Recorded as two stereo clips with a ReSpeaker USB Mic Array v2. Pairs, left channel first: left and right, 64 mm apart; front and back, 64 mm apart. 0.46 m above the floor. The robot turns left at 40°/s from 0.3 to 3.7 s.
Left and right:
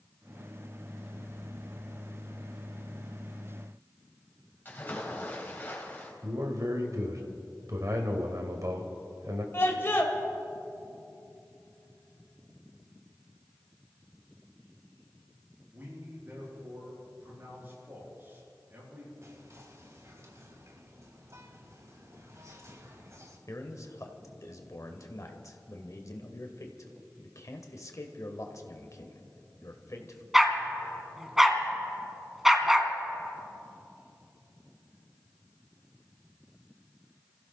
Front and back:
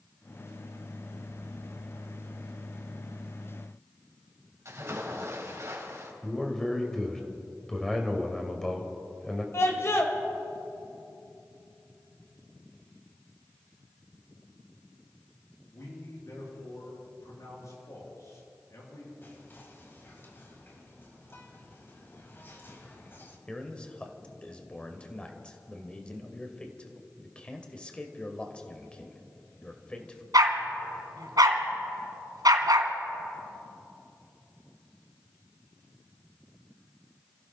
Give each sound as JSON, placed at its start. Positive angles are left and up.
{"t": 4.7, "sound": "a splash", "azimuth_deg": 145, "distance_m": 3.0}
{"t": 6.2, "sound": "a man speaking", "azimuth_deg": -80, "distance_m": 2.0}
{"t": 9.5, "sound": "a scream", "azimuth_deg": 40, "distance_m": 1.6}
{"t": 15.7, "sound": "a man speaking", "azimuth_deg": -35, "distance_m": 7.0}
{"t": 19.2, "sound": "whispering", "azimuth_deg": -55, "distance_m": 2.5}
{"t": 23.5, "sound": "a man speaking", "azimuth_deg": 70, "distance_m": 1.8}
{"t": 30.3, "sound": "a dog barking", "azimuth_deg": -175, "distance_m": 1.4}